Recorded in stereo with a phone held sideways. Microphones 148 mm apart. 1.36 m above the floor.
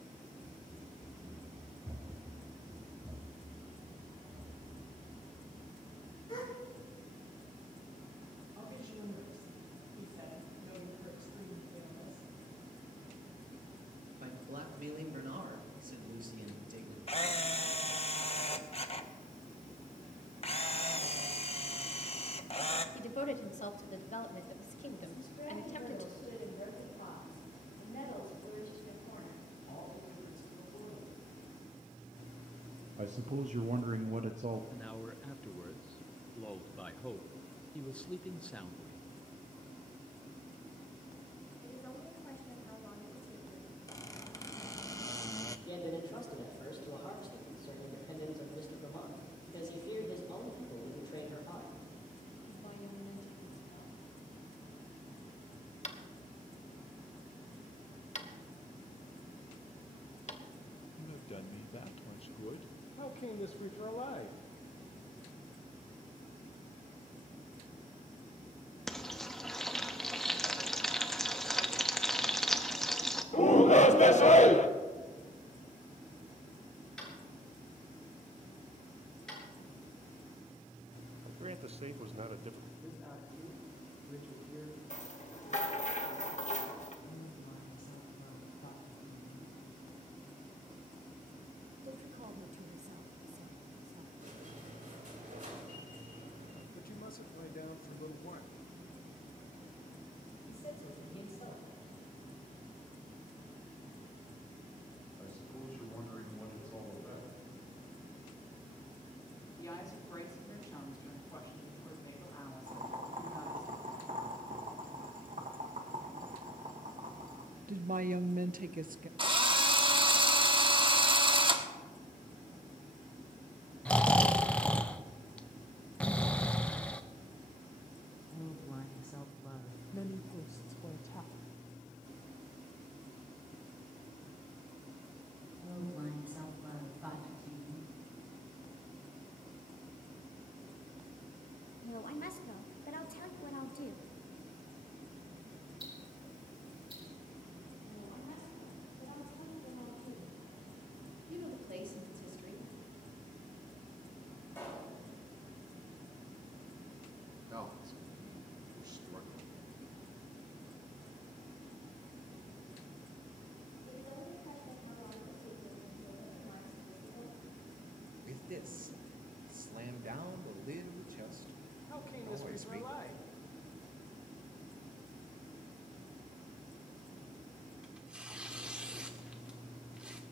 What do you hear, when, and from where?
0.4 s running footsteps: 10° right (ahead or behind), 1.9 m; by 6.2 s 15° right (ahead or behind), 4.5 m
6.3 s a gasp: 35° left (ahead or behind), 4 m
8.6 s a woman speaking: 20° right (ahead or behind), 4 m
14.2 s a man speaking: 70° right (ahead or behind), 2.5 m
17.1 s a camera shutter: 45° left (ahead or behind), 0.9 m
22.9 s a woman speaking: 55° left (ahead or behind), 1.1 m
25.1 s a woman speaking: 75° left (ahead or behind), 8 m
29.7 s a man speaking: 70° left (ahead or behind), 6.5 m
33.0 s a man speaking: 55° right (ahead or behind), 0.6 m
34.7 s a man speaking: 10° left (ahead or behind), 0.7 m
41.6 s a woman speaking: 15° left (ahead or behind), 3 m
43.9 s a squeak: 25° left (ahead or behind), 0.7 m
45.7 s a man speaking: 30° left (ahead or behind), 5 m
52.4 s a woman speaking: 55° left (ahead or behind), 2.0 m
55.8 s tapping: 50° left (ahead or behind), 1.2 m
61.0 s a man speaking: 45° left (ahead or behind), 0.6 m
63.0 s a man speaking: 45° left (ahead or behind), 0.6 m
68.9 s frying: 5° left (ahead or behind), 1.0 m
73.3 s a shout: 55° left (ahead or behind), 1.0 m
77.0 s tapping: 5° left (ahead or behind), 7 m
81.2 s a man speaking: 45° right (ahead or behind), 0.5 m
82.8 s a man speaking: 10° right (ahead or behind), 4.5 m
84.9 s a rattle: 55° left (ahead or behind), 1.5 m
87.0 s a woman speaking: 75° left (ahead or behind), 1.5 m
91.8 s a woman speaking: 50° right (ahead or behind), 1.2 m
94.2 s a squeak: 65° right (ahead or behind), 3.5 m
96.7 s a man speaking: 85° left, 1.0 m
100.5 s a man speaking: 45° left (ahead or behind), 6.5 m
105.2 s a man speaking: 10° left (ahead or behind), 7.5 m
109.6 s a woman speaking: 25° left (ahead or behind), 4 m
112.7 s boiling: 65° right (ahead or behind), 1.4 m
117.7 s a woman speaking: 70° right (ahead or behind), 0.6 m
119.2 s a drill: 35° right (ahead or behind), 1.1 m
123.8 s snoring: 10° left (ahead or behind), 0.6 m
128.3 s a woman speaking: 10° left (ahead or behind), 0.9 m
129.9 s a woman speaking: 20° left (ahead or behind), 0.6 m
135.6 s a woman speaking: 10° right (ahead or behind), 8.5 m
141.8 s a woman speaking: 75° left (ahead or behind), 1.2 m
145.8 s ticking: 40° right (ahead or behind), 5.5 m
147.8 s a woman speaking: 70° left (ahead or behind), 5 m
151.3 s a woman speaking: 65° right (ahead or behind), 3 m
154.6 s a pop: 15° left (ahead or behind), 5 m
157.5 s a man speaking: 25° right (ahead or behind), 1.3 m
163.8 s a woman speaking: 55° left (ahead or behind), 4.5 m
168.2 s a man speaking: 70° right (ahead or behind), 1.1 m
171.9 s a man speaking: 20° left (ahead or behind), 1.5 m
177.8 s tearing paper: 5° right (ahead or behind), 1.3 m